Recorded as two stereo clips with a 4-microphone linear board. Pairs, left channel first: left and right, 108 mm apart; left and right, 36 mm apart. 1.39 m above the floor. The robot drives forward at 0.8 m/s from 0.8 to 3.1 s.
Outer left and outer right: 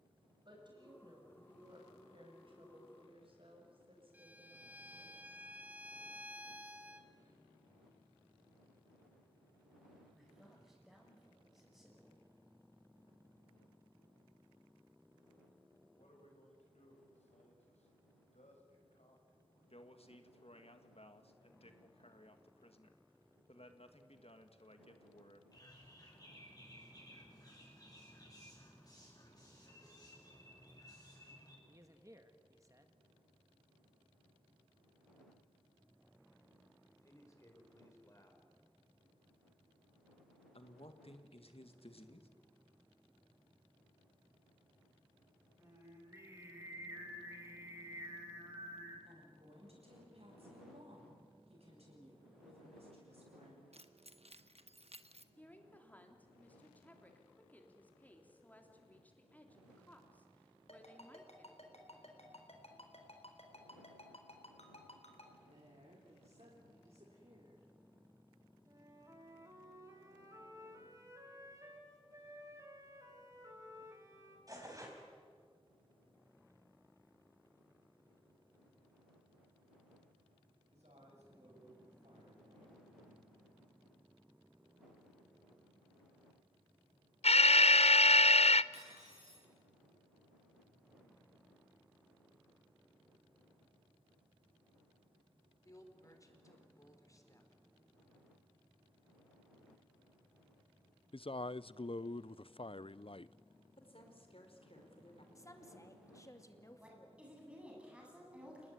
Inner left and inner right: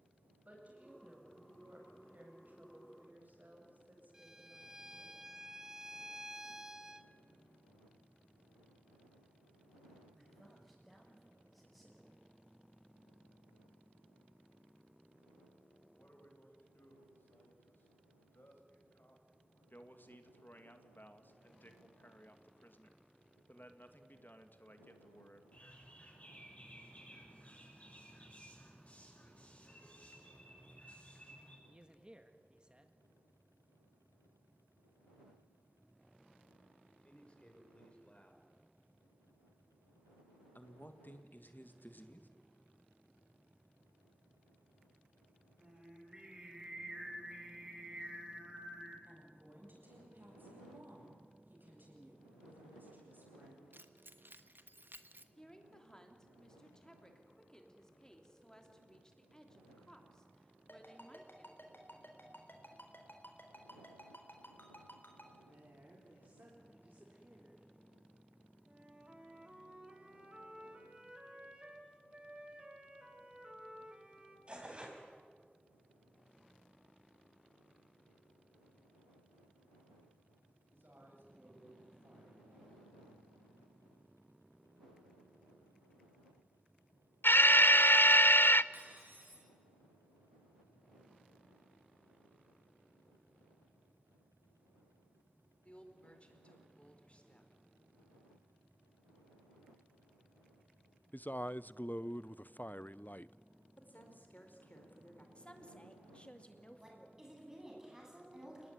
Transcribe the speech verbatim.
But do you know that you are preparing trouble for yourselves that stay the night? My father's downfall, said Sybil. What are we going to do if Silas does get caught? Bill will see to throwing out the ballots, and Dick will carry off the prisoner. But let nothing be done until I get the word. He isn't here, he said. Phoenix gave a pleased laugh. And what thing is his disease? I'm going to take Patsy along, he continued with a mischievous friend. Hearing the hunt, Mister Tebrick quickened his pace so as to reach the edge of the copse, where they might get him. There, it suddenly disappeared. His eyes glowed with fire. The old merchant took a bolder step. His eyes glowed with a fiery light. What's that skirt skirt for the night? Some say it shows you no... What, is it really a castle? An old...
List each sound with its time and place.
0.4 s a woman speaking: 45° right (ahead or behind), 8.5 m; by 5.1 s 55° right (ahead or behind), 7.5 m
4.1 s a violin: 15° right (ahead or behind), 1.3 m
10.1 s a man speaking: centre (ahead or behind), 5.5 m
15.8 s a man speaking: 90° left, 6.5 m
19.7 s a man speaking: 65° left (ahead or behind), 2 m
25.5 s a bird: 35° left (ahead or behind), 7 m
31.7 s a man speaking: 30° right (ahead or behind), 1.5 m
36.9 s a man speaking: 30° left (ahead or behind), 5 m
40.5 s a man speaking: 60° left (ahead or behind), 2 m
45.6 s singing: 25° right (ahead or behind), 7 m
49.1 s a woman speaking: 70° right (ahead or behind), 9.5 m
53.7 s keys jangling: 70° right (ahead or behind), 1.2 m
55.4 s a woman speaking: 15° left (ahead or behind), 3.5 m
60.7 s a ringtone: 70° left (ahead or behind), 3.5 m
65.5 s a woman speaking: 70° right (ahead or behind), 4.5 m
68.7 s a flute: 30° right (ahead or behind), 4 m
74.5 s tearing paper: 35° right (ahead or behind), 4.5 m
80.7 s a man speaking: 85° right, 8.5 m
87.2 s an alarm: 70° left (ahead or behind), 0.6 m
88.7 s cutlery clinking: 75° right (ahead or behind), 10 m
95.6 s a woman speaking: 30° left (ahead or behind), 4 m
101.1 s a man speaking: 55° left (ahead or behind), 0.5 m
103.8 s a woman speaking: 60° left (ahead or behind), 4.5 m
105.3 s a woman speaking: 30° left (ahead or behind), 2.5 m
106.8 s a woman speaking: 10° right (ahead or behind), 9 m